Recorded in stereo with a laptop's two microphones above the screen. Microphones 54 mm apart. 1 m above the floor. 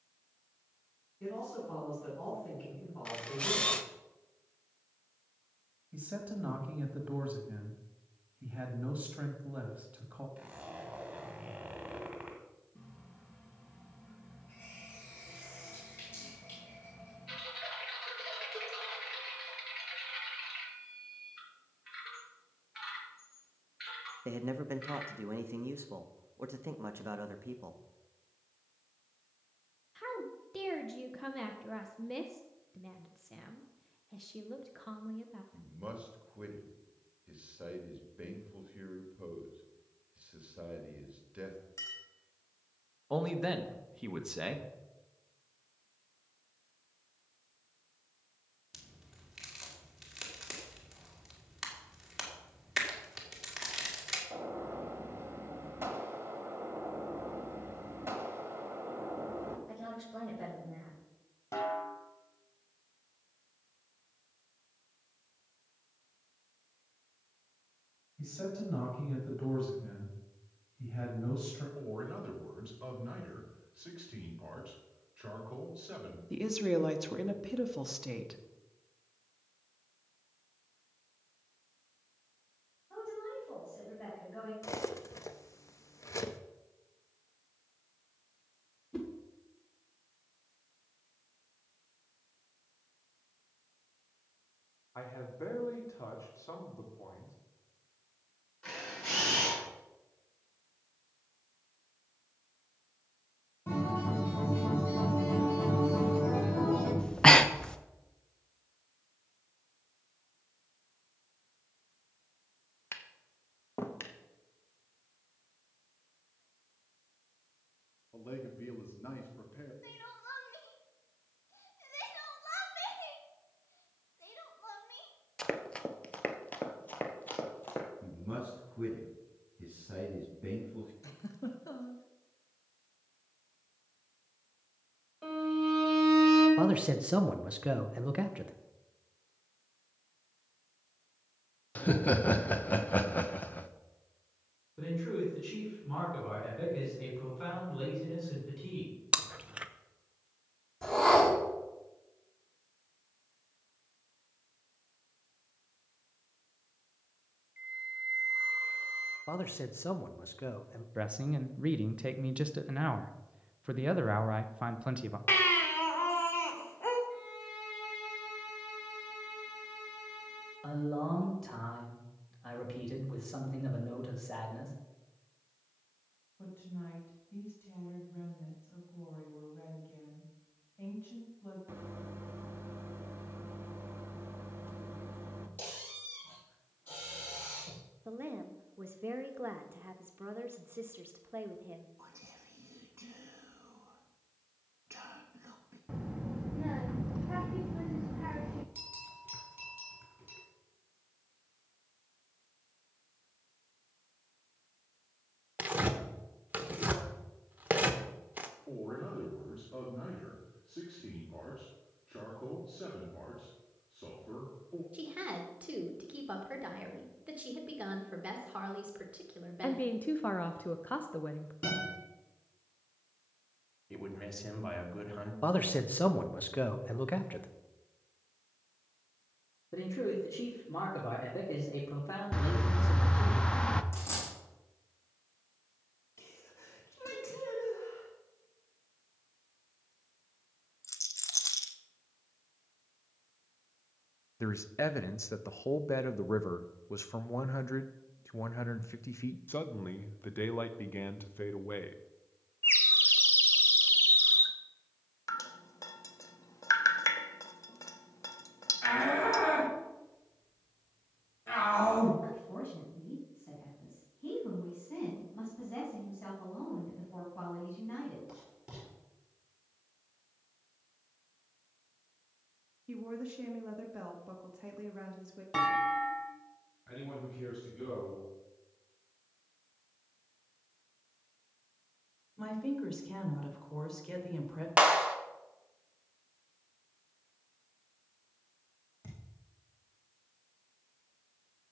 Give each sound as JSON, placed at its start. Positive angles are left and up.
{"t": 1.2, "sound": "a man speaking", "side_deg": 30, "distance_m": 7.5}
{"t": 3.0, "sound": "a camera shutter", "side_deg": 20, "distance_m": 0.9}
{"t": 5.9, "sound": "a man speaking", "side_deg": -20, "distance_m": 1.7}
{"t": 10.4, "sound": "a zipper", "side_deg": -20, "distance_m": 1.8}
{"t": 12.8, "sound": "a running tap", "side_deg": 40, "distance_m": 6.0}
{"t": 17.3, "sound": "typing on a keyboard", "side_deg": -5, "distance_m": 4.5}
{"t": 24.2, "sound": "a man speaking", "side_deg": -50, "distance_m": 0.9}
{"t": 29.9, "sound": "a woman speaking", "side_deg": 0, "distance_m": 0.8}
{"t": 35.5, "sound": "a man speaking", "side_deg": -20, "distance_m": 1.5}
{"t": 41.8, "sound": "a clink", "side_deg": 65, "distance_m": 3.0}
{"t": 43.1, "sound": "a man speaking", "side_deg": -10, "distance_m": 0.9}
{"t": 48.7, "sound": "a crack", "side_deg": 0, "distance_m": 1.9}
{"t": 54.3, "sound": "a gunshot", "side_deg": -45, "distance_m": 1.3}
{"t": 59.7, "sound": "a woman speaking", "side_deg": -5, "distance_m": 4.0}
{"t": 61.5, "sound": "a snare drum", "side_deg": 65, "distance_m": 2.5}
{"t": 68.2, "sound": "a man speaking", "side_deg": 20, "distance_m": 6.5}
{"t": 71.8, "sound": "a man speaking", "side_deg": -20, "distance_m": 4.5}
{"t": 76.3, "sound": "a woman speaking", "side_deg": -10, "distance_m": 1.5}
{"t": 82.9, "sound": "a woman speaking", "side_deg": 30, "distance_m": 6.0}
{"t": 84.6, "sound": "cutlery clinking", "side_deg": 75, "distance_m": 0.6}
{"t": 88.9, "sound": "a whoosh", "side_deg": 15, "distance_m": 1.4}
{"t": 95.0, "sound": "a man speaking", "side_deg": 75, "distance_m": 2.5}
{"t": 98.6, "sound": "a camera shutter", "side_deg": 25, "distance_m": 6.5}
{"t": 103.7, "sound": "a guitar", "side_deg": 45, "distance_m": 6.5}
{"t": 107.0, "sound": "breathing", "side_deg": 15, "distance_m": 0.6}
{"t": 112.9, "sound": "tapping", "side_deg": 50, "distance_m": 0.9}
{"t": 118.1, "sound": "a man speaking", "side_deg": 50, "distance_m": 1.7}
{"t": 119.8, "sound": "crying", "side_deg": 55, "distance_m": 1.4}
{"t": 125.4, "sound": "running footsteps", "side_deg": 10, "distance_m": 1.0}
{"t": 128.0, "sound": "a man speaking", "side_deg": -35, "distance_m": 5.0}
{"t": 131.0, "sound": "a giggle", "side_deg": 85, "distance_m": 1.2}
{"t": 135.2, "sound": "a violin", "side_deg": 0, "distance_m": 6.0}
{"t": 136.6, "sound": "a man speaking", "side_deg": -20, "distance_m": 0.7}
{"t": 141.8, "sound": "laughter", "side_deg": 30, "distance_m": 0.8}
{"t": 144.8, "sound": "a man speaking", "side_deg": 10, "distance_m": 4.5}
{"t": 149.1, "sound": "chewing", "side_deg": -25, "distance_m": 0.6}
{"t": 150.8, "sound": "a whoosh", "side_deg": 15, "distance_m": 1.5}
{"t": 157.6, "sound": "a flute", "side_deg": -35, "distance_m": 5.0}
{"t": 159.3, "sound": "a man speaking", "side_deg": 45, "distance_m": 0.8}
{"t": 160.9, "sound": "a man speaking", "side_deg": -25, "distance_m": 0.7}
{"t": 165.3, "sound": "a baby crying", "side_deg": 40, "distance_m": 2.0}
{"t": 167.1, "sound": "a violin", "side_deg": 15, "distance_m": 6.5}
{"t": 170.6, "sound": "a man speaking", "side_deg": 0, "distance_m": 5.5}
{"t": 176.4, "sound": "a woman speaking", "side_deg": 45, "distance_m": 5.0}
{"t": 181.7, "sound": "a microwave", "side_deg": -45, "distance_m": 1.4}
{"t": 185.6, "sound": "a squeak", "side_deg": 35, "distance_m": 7.0}
{"t": 188.1, "sound": "a woman speaking", "side_deg": -45, "distance_m": 1.1}
{"t": 192.0, "sound": "whispering", "side_deg": -55, "distance_m": 0.9}
{"t": 195.9, "sound": "a child speaking", "side_deg": -20, "distance_m": 0.8}
{"t": 198.8, "sound": "a bell", "side_deg": -40, "distance_m": 3.5}
{"t": 205.6, "sound": "tearing paper", "side_deg": -35, "distance_m": 1.2}
{"t": 208.7, "sound": "a man speaking", "side_deg": 10, "distance_m": 2.0}
{"t": 214.9, "sound": "a woman speaking", "side_deg": -25, "distance_m": 1.4}
{"t": 219.6, "sound": "a woman speaking", "side_deg": 30, "distance_m": 0.6}
{"t": 221.6, "sound": "a guitar", "side_deg": 30, "distance_m": 6.5}
{"t": 223.9, "sound": "a man speaking", "side_deg": 5, "distance_m": 3.0}
{"t": 225.4, "sound": "a man speaking", "side_deg": 35, "distance_m": 0.8}
{"t": 229.7, "sound": "a man speaking", "side_deg": 70, "distance_m": 2.5}
{"t": 232.3, "sound": "a bird", "side_deg": 20, "distance_m": 0.5}
{"t": 233.9, "sound": "a dropped coin", "side_deg": 55, "distance_m": 4.5}
{"t": 236.2, "sound": "a sneeze", "side_deg": 60, "distance_m": 3.0}
{"t": 240.8, "sound": "a rattle", "side_deg": 70, "distance_m": 0.8}
{"t": 244.4, "sound": "a man speaking", "side_deg": 60, "distance_m": 0.6}
{"t": 249.5, "sound": "a man speaking", "side_deg": 40, "distance_m": 0.6}
{"t": 252.6, "sound": "a bird", "side_deg": 40, "distance_m": 1.1}
{"t": 255.3, "sound": "dripping", "side_deg": 80, "distance_m": 0.8}
{"t": 258.8, "sound": "a shout", "side_deg": 45, "distance_m": 5.5}
{"t": 262.2, "sound": "a woman speaking", "side_deg": 40, "distance_m": 6.0}
{"t": 268.3, "sound": "writing", "side_deg": -20, "distance_m": 6.0}
{"t": 272.9, "sound": "a woman speaking", "side_deg": -20, "distance_m": 1.9}
{"t": 275.5, "sound": "a clunk", "side_deg": 10, "distance_m": 1.7}
{"t": 276.9, "sound": "a man speaking", "side_deg": 15, "distance_m": 6.0}
{"t": 282.4, "sound": "a woman speaking", "side_deg": 5, "distance_m": 3.5}
{"t": 284.8, "sound": "a clap", "side_deg": -25, "distance_m": 1.8}
{"t": 289.0, "sound": "a thud", "side_deg": 35, "distance_m": 3.5}